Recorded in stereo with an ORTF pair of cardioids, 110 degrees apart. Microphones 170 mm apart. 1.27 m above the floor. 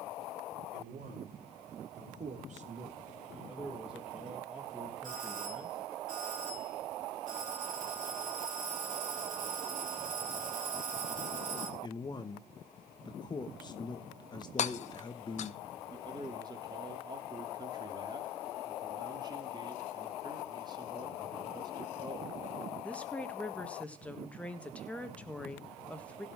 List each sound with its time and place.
0.7 s a man speaking: 50° right, 3.5 m; by 3.2 s 40° right, 2 m
3.3 s a man speaking: 5° right, 2 m
5.0 s a doorbell: 50° right, 4 m
11.8 s a man speaking: 25° left, 1.1 m
14.6 s hammering: 45° left, 0.8 m
15.9 s a man speaking: 25° right, 2.5 m
22.8 s a woman speaking: 10° left, 1.7 m